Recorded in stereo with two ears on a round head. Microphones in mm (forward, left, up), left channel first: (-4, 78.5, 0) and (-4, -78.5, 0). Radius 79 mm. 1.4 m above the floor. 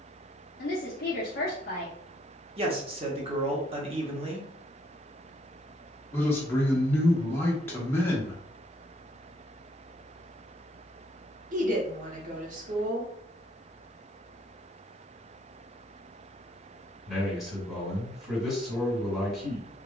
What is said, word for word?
And this is Peter's first bite. Yes, said the girl unevenly. Let us bring a new light to men. He didn't want to go to school. Nay, said Balin, for this sword will I keep.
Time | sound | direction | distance
0.6 | a woman speaking | 55° left (ahead or behind) | 0.7 m
2.6 | a man speaking | 30° right (ahead or behind) | 0.8 m
6.1 | a man speaking | 15° left (ahead or behind) | 1.1 m
11.5 | a woman speaking | 50° right (ahead or behind) | 0.9 m
17.1 | a man speaking | centre (ahead or behind) | 1.9 m